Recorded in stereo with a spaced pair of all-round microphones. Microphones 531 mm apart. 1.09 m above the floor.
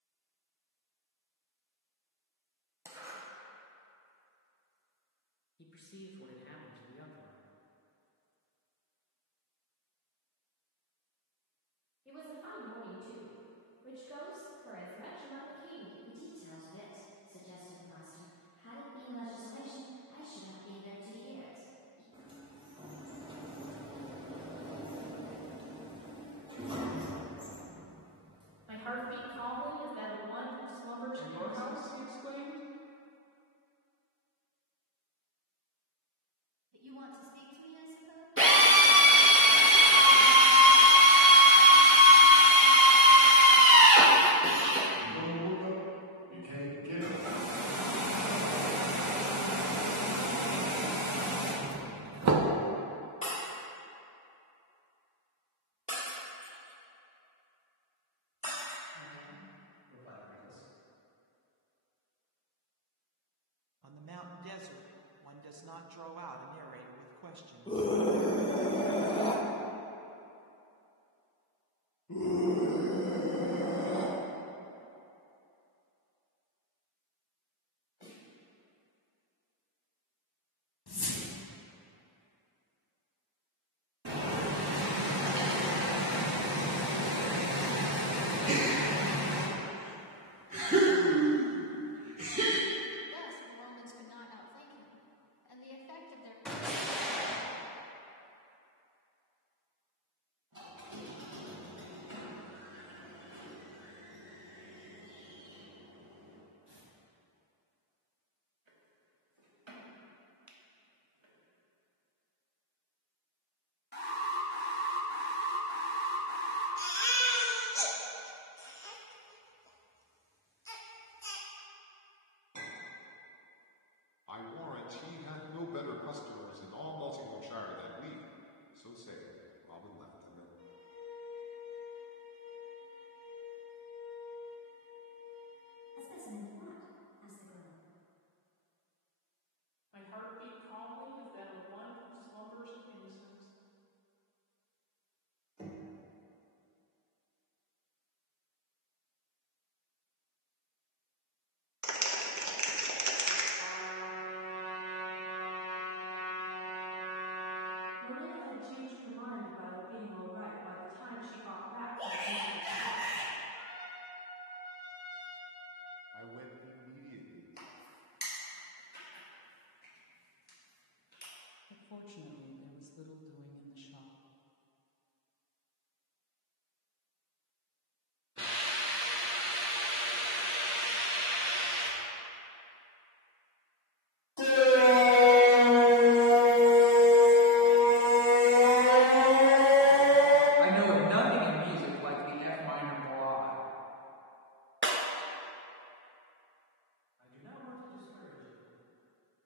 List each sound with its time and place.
2.9 s a zipper: 5° right (ahead or behind), 0.7 m
5.6 s a man speaking: 20° left (ahead or behind), 0.8 m
12.1 s a woman speaking: centre (ahead or behind), 1.6 m
16.1 s a woman speaking: 25° left (ahead or behind), 0.9 m
22.1 s a sliding door: 10° right (ahead or behind), 0.7 m
28.7 s a woman speaking: 60° right (ahead or behind), 1.1 m
31.1 s a woman speaking: 10° right (ahead or behind), 1.0 m
36.7 s a woman speaking: 50° right (ahead or behind), 0.9 m
38.4 s a drill: 25° right (ahead or behind), 1.2 m
44.9 s a man speaking: 55° right (ahead or behind), 1.8 m
47.0 s a hair dryer: 65° right (ahead or behind), 1.9 m
51.6 s a doorbell: 35° right (ahead or behind), 0.5 m
53.2 s breaking glass: 15° left (ahead or behind), 1.9 m
58.9 s a man speaking: 60° right (ahead or behind), 1.4 m
63.8 s a man speaking: 45° right (ahead or behind), 0.5 m
67.7 s a scream: 10° left (ahead or behind), 0.6 m
72.1 s a scream: 35° left (ahead or behind), 0.8 m
78.0 s a snare drum: 50° left (ahead or behind), 1.7 m
80.9 s a whoosh: 45° left (ahead or behind), 0.7 m
84.0 s boiling: 50° right (ahead or behind), 1.3 m
88.5 s a gasp: 15° right (ahead or behind), 1.1 m
93.1 s a woman speaking: 50° left (ahead or behind), 0.6 m
96.5 s an explosion: centre (ahead or behind), 0.8 m
100.5 s a squeak: 35° right (ahead or behind), 1.8 m
106.7 s tearing paper: 50° right (ahead or behind), 1.3 m
108.7 s a drawer: 60° right (ahead or behind), 1.1 m
110.5 s a finger snap: 35° right (ahead or behind), 0.6 m
113.9 s an alarm: 20° left (ahead or behind), 1.0 m
116.8 s a baby crying: 5° left (ahead or behind), 0.6 m
122.5 s a clink: 35° right (ahead or behind), 1.1 m
124.3 s a man speaking: 35° left (ahead or behind), 0.7 m
130.6 s a violin: 30° left (ahead or behind), 1.2 m
136.0 s a woman speaking: 35° left (ahead or behind), 1.3 m
139.9 s a woman speaking: 50° left (ahead or behind), 1.3 m
145.6 s knocking: 10° right (ahead or behind), 1.1 m
151.8 s a clap: 35° right (ahead or behind), 0.6 m
153.6 s a trumpet: 50° right (ahead or behind), 0.7 m
158.0 s a woman speaking: 30° right (ahead or behind), 0.8 m
162.0 s a shout: 40° left (ahead or behind), 1.6 m
163.5 s a trumpet: 50° left (ahead or behind), 0.8 m
166.1 s a man speaking: 45° right (ahead or behind), 0.5 m
167.6 s a crack: 20° left (ahead or behind), 1.2 m
171.7 s a woman speaking: 60° left (ahead or behind), 0.6 m
178.4 s a hiss: 10° right (ahead or behind), 1.9 m
184.4 s a shout: 50° left (ahead or behind), 1.3 m
190.6 s a woman speaking: 30° right (ahead or behind), 0.9 m
194.8 s breaking glass: 25° right (ahead or behind), 0.5 m
197.2 s a man speaking: 65° right (ahead or behind), 1.5 m